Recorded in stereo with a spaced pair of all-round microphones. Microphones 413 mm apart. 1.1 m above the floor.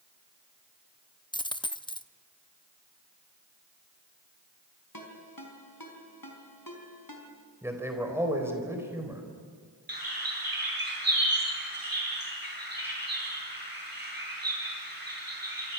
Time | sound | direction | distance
1.3 | a dropped coin | 10° left (ahead or behind) | 0.7 m
4.9 | a ringtone | 55° left (ahead or behind) | 4 m
7.6 | a man speaking | 5° right (ahead or behind) | 4.5 m
9.9 | a bird | 55° right (ahead or behind) | 7 m